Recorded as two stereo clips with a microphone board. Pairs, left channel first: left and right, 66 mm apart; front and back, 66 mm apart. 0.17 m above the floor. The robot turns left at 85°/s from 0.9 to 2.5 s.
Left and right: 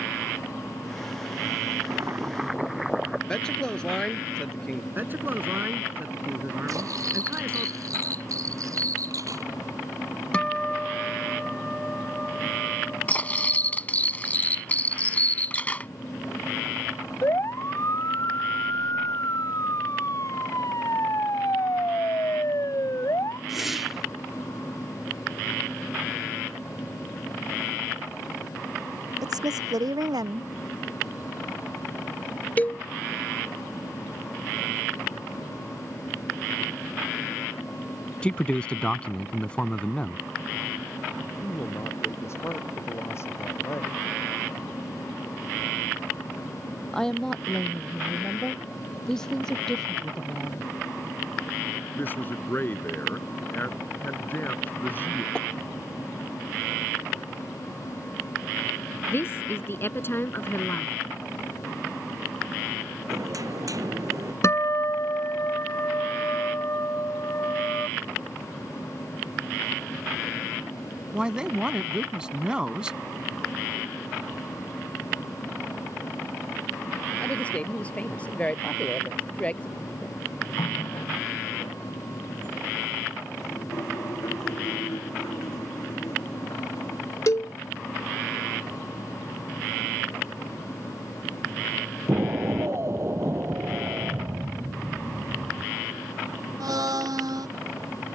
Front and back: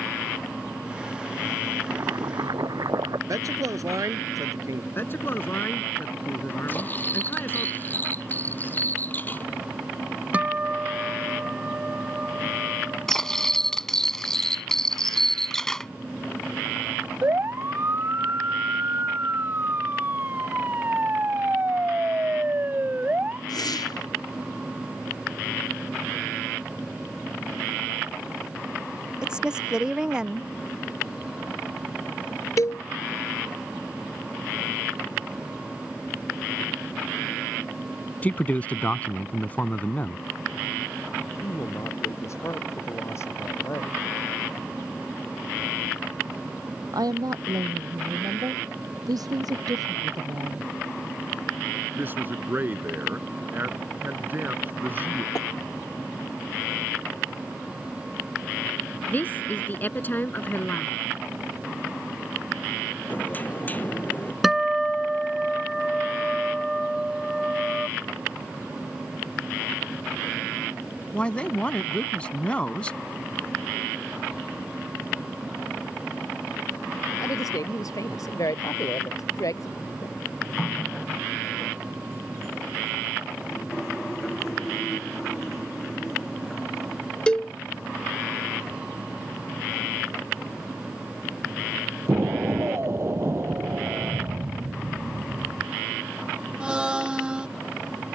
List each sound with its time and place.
1.9 s boiling: 125° right; by 3.2 s 175° right
3.3 s a man speaking: 165° left
5.0 s a man speaking: 40° right
6.7 s cutlery clinking: 60° right
10.3 s a guitar: 145° left
13.1 s cutlery clinking: 70° left
17.2 s a siren: 130° left; by 23.4 s 120° left
23.5 s a whoosh: 5° right
29.2 s a woman speaking: 100° right
32.6 s a cowbell: 30° left
38.2 s a man speaking: 35° left
41.4 s a man speaking: 45° left
46.9 s a woman speaking: 170° left
52.0 s a man speaking: 135° left
55.4 s tapping: 15° left
59.1 s a woman speaking: 50° left
63.1 s knocking: 60° right
64.4 s a guitar: 95° left
71.1 s a man speaking: 35° right
77.2 s a woman speaking: 20° left
80.6 s a running tap: 85° left
87.3 s a cowbell: 75° left
92.1 s an explosion: 135° right
96.6 s a blender: 105° right